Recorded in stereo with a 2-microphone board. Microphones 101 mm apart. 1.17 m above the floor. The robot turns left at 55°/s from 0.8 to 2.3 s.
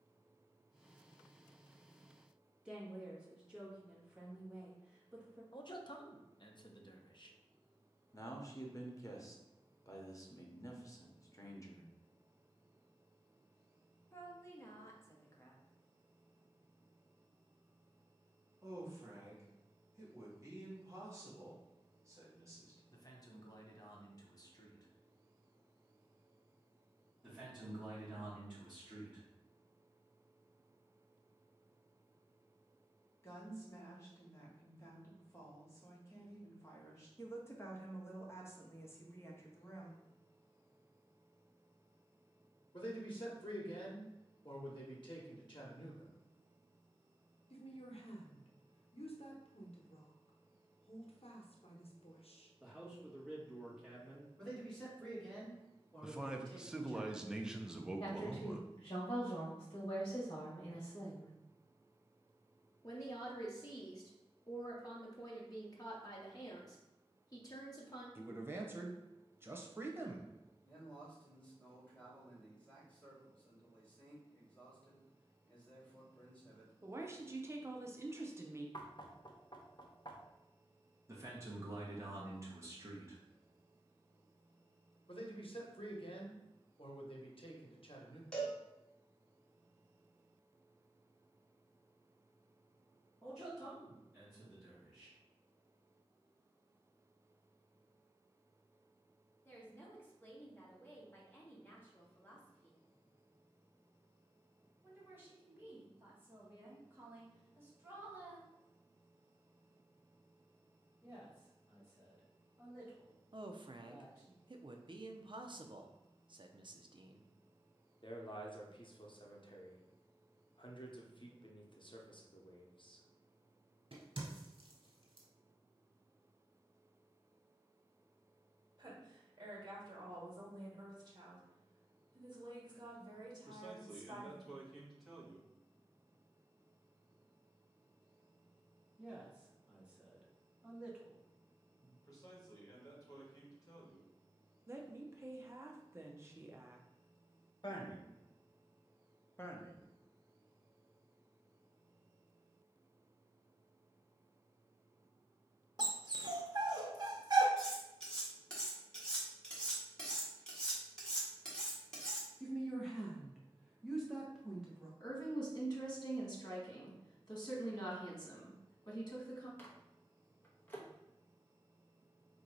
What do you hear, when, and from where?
2.6 s a woman speaking: 10° right (ahead or behind), 1.5 m
5.5 s a man speaking: 50° left (ahead or behind), 0.7 m
8.1 s a man speaking: 30° left (ahead or behind), 0.8 m
14.1 s a woman speaking: 25° left (ahead or behind), 0.8 m
18.6 s a man speaking: 30° right (ahead or behind), 1.6 m
22.9 s a man speaking: 35° left (ahead or behind), 0.9 m
27.2 s a man speaking: 10° right (ahead or behind), 2.0 m
33.2 s a woman speaking: 30° left (ahead or behind), 1.8 m
37.2 s a woman speaking: 25° left (ahead or behind), 1.0 m
42.7 s a man speaking: 45° left (ahead or behind), 0.8 m
47.5 s a woman speaking: 75° left (ahead or behind), 0.8 m
52.6 s a man speaking: 5° right (ahead or behind), 1.7 m
54.4 s a man speaking: 10° left (ahead or behind), 2.5 m
56.0 s a man speaking: 5° right (ahead or behind), 0.6 m
58.0 s a woman speaking: 50° left (ahead or behind), 1.2 m
62.8 s a woman speaking: 35° left (ahead or behind), 0.7 m
68.2 s a man speaking: 25° right (ahead or behind), 0.7 m
70.6 s a man speaking: 15° left (ahead or behind), 2 m
76.8 s a woman speaking: 25° right (ahead or behind), 0.6 m
78.7 s knocking: 45° left (ahead or behind), 0.6 m
81.1 s a man speaking: 30° right (ahead or behind), 1.0 m
85.1 s a man speaking: 60° left (ahead or behind), 0.9 m
88.3 s a cowbell: 10° left (ahead or behind), 1.3 m
93.2 s a man speaking: 5° right (ahead or behind), 2 m
99.5 s a woman speaking: 20° left (ahead or behind), 1.4 m
104.8 s a woman speaking: 20° right (ahead or behind), 1.6 m
111.0 s a man speaking: 15° right (ahead or behind), 2 m
113.3 s a man speaking: 50° right (ahead or behind), 0.5 m
118.0 s a man speaking: 55° left (ahead or behind), 0.7 m
123.9 s a crack: 65° right (ahead or behind), 1.5 m
128.8 s a woman speaking: 40° right (ahead or behind), 1.4 m
133.4 s a man speaking: 5° left (ahead or behind), 1.7 m
139.0 s a man speaking: 10° right (ahead or behind), 0.9 m
142.0 s a man speaking: 35° left (ahead or behind), 1.4 m
144.7 s a woman speaking: 25° right (ahead or behind), 0.7 m
147.6 s a man speaking: 45° left (ahead or behind), 0.9 m
149.4 s a man speaking: 25° left (ahead or behind), 0.7 m
155.8 s a dog barking: 45° right (ahead or behind), 0.7 m
157.6 s cutlery clinking: 10° left (ahead or behind), 1.6 m
162.4 s a woman speaking: centre (ahead or behind), 0.8 m
165.0 s a woman speaking: 40° left (ahead or behind), 1.6 m
169.6 s a microwave: 20° left (ahead or behind), 0.8 m